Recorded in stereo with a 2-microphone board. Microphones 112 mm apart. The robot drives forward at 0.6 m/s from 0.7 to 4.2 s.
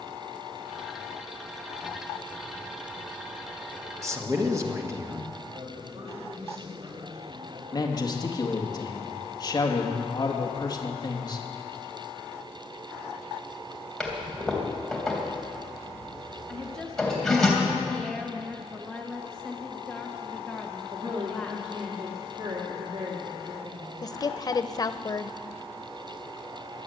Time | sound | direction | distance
4.0 | a man speaking | 30° right (ahead or behind) | 1.7 m
5.5 | a man speaking | 60° right (ahead or behind) | 7.5 m
7.7 | a man speaking | 35° left (ahead or behind) | 2 m
14.0 | a toilet flushing | 5° left (ahead or behind) | 3 m
16.5 | a woman speaking | 5° left (ahead or behind) | 0.9 m
20.9 | a woman speaking | 75° right (ahead or behind) | 2.5 m
24.0 | a woman speaking | 35° left (ahead or behind) | 0.6 m